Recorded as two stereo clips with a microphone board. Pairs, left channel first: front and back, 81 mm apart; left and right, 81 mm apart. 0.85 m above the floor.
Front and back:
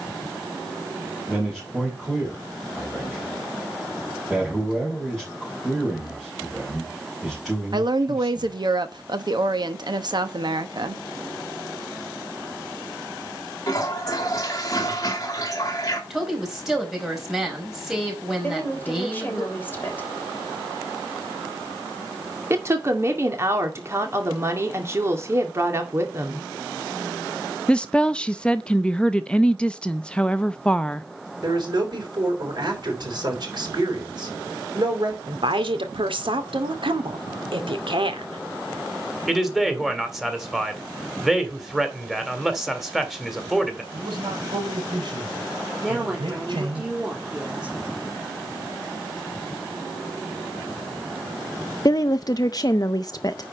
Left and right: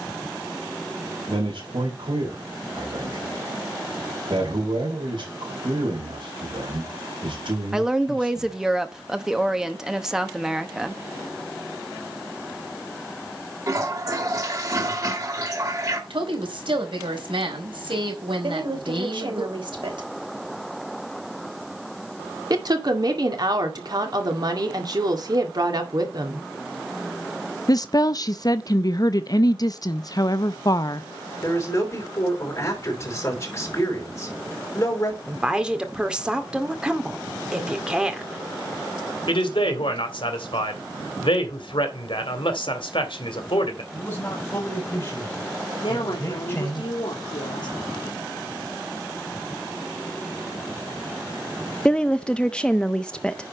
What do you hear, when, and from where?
1.3 s a man speaking: 90° right, 4 m
7.7 s a woman speaking: 170° right, 1.2 m
13.7 s a toilet flushing: 45° right, 2.0 m
16.1 s a woman speaking: 95° right, 4.5 m
18.4 s a woman speaking: 70° right, 3 m
22.5 s a woman speaking: 125° right, 2 m
27.7 s a woman speaking: 75° left, 0.6 m
31.4 s a man speaking: 140° left, 5 m
35.3 s a woman speaking: 170° right, 1.9 m
39.3 s a man speaking: 95° left, 2 m
43.9 s a man speaking: 150° left, 4.5 m
45.8 s a woman speaking: 100° left, 2.5 m
51.9 s a woman speaking: 15° left, 0.5 m